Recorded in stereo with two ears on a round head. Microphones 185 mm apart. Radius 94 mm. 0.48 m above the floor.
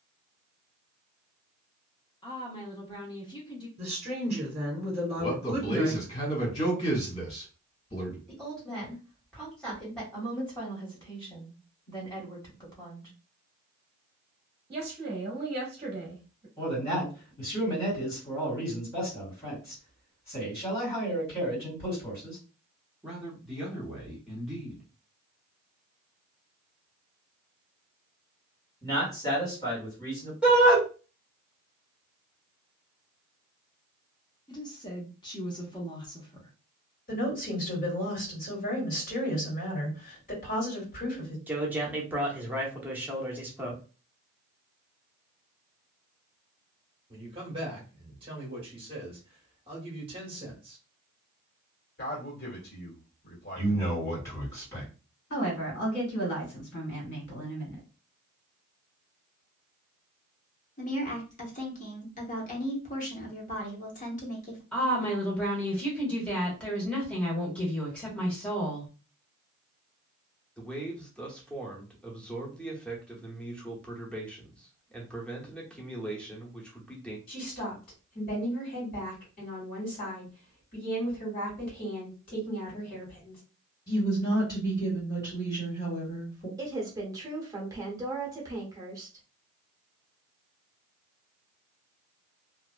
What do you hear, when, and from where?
2.2 s a woman speaking: 20° left (ahead or behind), 0.8 m
3.8 s a woman speaking: 20° right (ahead or behind), 1.2 m
5.2 s a man speaking: 30° left (ahead or behind), 1.8 m
8.3 s a woman speaking: 5° left (ahead or behind), 1.5 m
10.1 s a woman speaking: 15° left (ahead or behind), 1.1 m
14.7 s a woman speaking: 35° right (ahead or behind), 0.9 m
16.6 s a man speaking: 25° left (ahead or behind), 2.0 m
23.0 s a man speaking: 5° right (ahead or behind), 0.9 m
28.8 s a man speaking: 20° left (ahead or behind), 1.6 m
30.4 s a shout: 5° right (ahead or behind), 1.2 m
34.5 s a woman speaking: 20° left (ahead or behind), 0.7 m
37.1 s a woman speaking: 45° left (ahead or behind), 1.8 m
41.5 s a man speaking: 10° right (ahead or behind), 0.7 m
47.1 s a man speaking: 25° right (ahead or behind), 1.1 m
52.0 s a man speaking: 50° left (ahead or behind), 1.4 m
53.5 s a man speaking: 15° left (ahead or behind), 1.5 m
55.3 s a woman speaking: 55° left (ahead or behind), 1.7 m
60.8 s a woman speaking: 40° left (ahead or behind), 0.9 m
64.7 s a woman speaking: 5° left (ahead or behind), 1.2 m
70.6 s a man speaking: 5° left (ahead or behind), 0.8 m
77.3 s a woman speaking: 40° left (ahead or behind), 1.6 m
83.9 s a woman speaking: 25° left (ahead or behind), 1.9 m
86.6 s a woman speaking: 15° right (ahead or behind), 1.0 m